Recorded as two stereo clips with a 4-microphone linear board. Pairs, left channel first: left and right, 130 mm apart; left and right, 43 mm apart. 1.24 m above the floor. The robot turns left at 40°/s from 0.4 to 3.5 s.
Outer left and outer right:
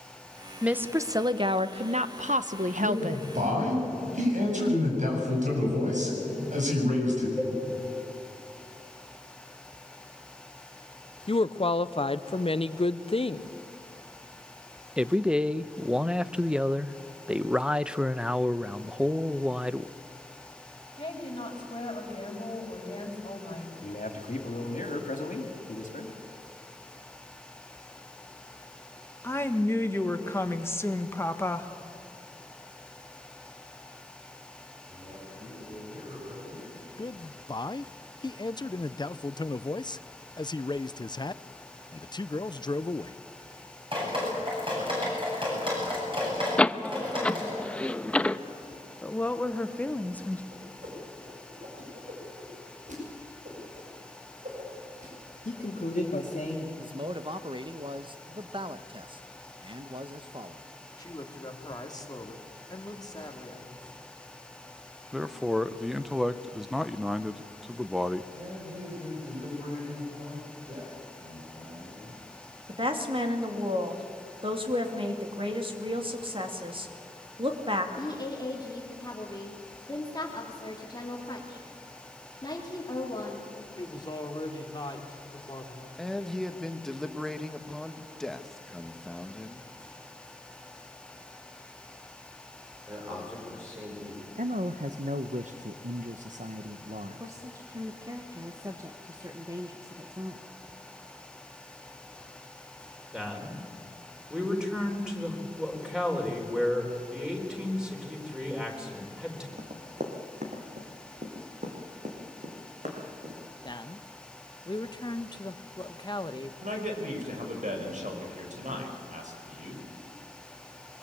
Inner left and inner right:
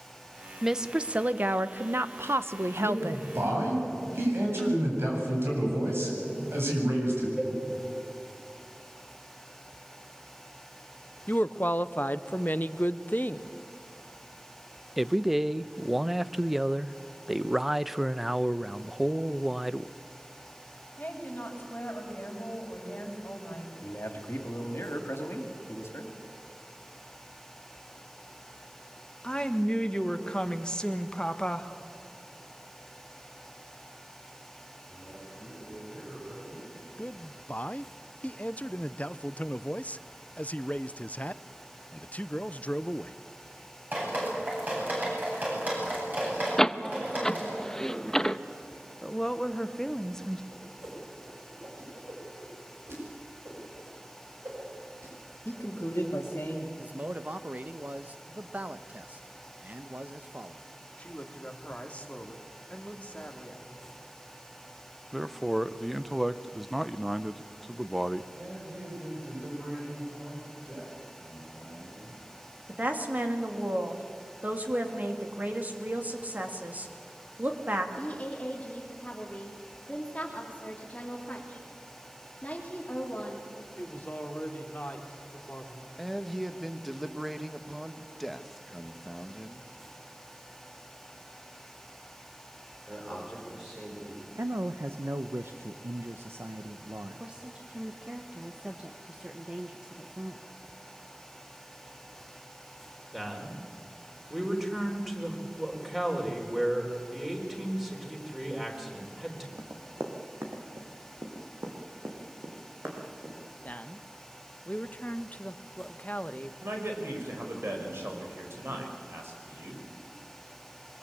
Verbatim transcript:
Miss Priscilla Gower could not possibly help it. Fine, he answered in a doubtful tone of voice as he raised it. You are qualified for many good things. Every day, one after the other, they ride for an hour around the whole wide world. They do not swear or gamble or dance all night. May I have a creep a little nearer presently? He whispered. I knew you were coming soon, Papa. Goodbye, he answered in a doubtful tone of voice as he raised his hat, and the two girls drove away. But what were her feelings when she... He concluded by saying his mode of operating was the ballot test, and was as follows. She lifted up her eyes slowly and looked sadly at him. Therefore, the intellect is not united to the body. The best men in the world, those who have made the greatest real successes, look back. E A A D Cavalry, Twin Staff Officer to General French, nineteen oh one. It was already night. And he had been deliberating upon death, confound him. Emerald has no wish to injure society at large. For such a kind of character is subject to certain dangers of its own. Then, we returned to the locality where the eighteen sixty-three accident had taken place. Then, we returned to the locality. Can I get leave to have a bed or something here tonight?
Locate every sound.
0.6 s a woman speaking: 10° right, 0.9 m; by 3.2 s 115° right, 0.9 m
2.8 s a man speaking: 80° right, 8 m; by 7.3 s 75° right (ahead or behind), 8 m
7.4 s a cowbell: 30° right (ahead or behind), 4 m
11.3 s a woman speaking: 50° left (ahead or behind), 0.7 m
15.0 s a man speaking: 5° right (ahead or behind), 0.6 m
21.0 s a woman speaking: 40° left (ahead or behind), 5.5 m
23.8 s a man speaking: 85° left, 2.5 m
29.2 s a woman speaking: 20° left (ahead or behind), 1.5 m
34.9 s a man speaking: 45° right (ahead or behind), 8.5 m
37.0 s a man speaking: 35° left (ahead or behind), 0.6 m
43.9 s dripping: 40° right (ahead or behind), 9.5 m
46.6 s a door slam: 10° left (ahead or behind), 0.6 m
49.0 s a woman speaking: 10° left (ahead or behind), 1.0 m
50.5 s a whoosh: 75° right (ahead or behind), 7 m
55.5 s a man speaking: 70° left (ahead or behind), 2 m
56.8 s a man speaking: 40° right (ahead or behind), 1.0 m
61.0 s a man speaking: 30° left (ahead or behind), 2.5 m
65.1 s a man speaking: centre (ahead or behind), 0.7 m
68.3 s a man speaking: 45° right (ahead or behind), 7 m
72.7 s a woman speaking: 45° right (ahead or behind), 2.5 m
78.0 s a woman speaking: 30° left (ahead or behind), 3 m
83.8 s a man speaking: 35° left (ahead or behind), 2.5 m
86.0 s a man speaking: 5° left (ahead or behind), 1.2 m
92.9 s a man speaking: 25° right (ahead or behind), 5 m
94.3 s a man speaking: 75° right (ahead or behind), 0.8 m
97.2 s a woman speaking: 25° right (ahead or behind), 1.4 m
103.1 s a man speaking: 5° right (ahead or behind), 4 m
109.6 s running footsteps: 65° right (ahead or behind), 3.5 m
113.6 s a man speaking: 35° left (ahead or behind), 1.0 m
116.6 s a man speaking: 75° right (ahead or behind), 4.5 m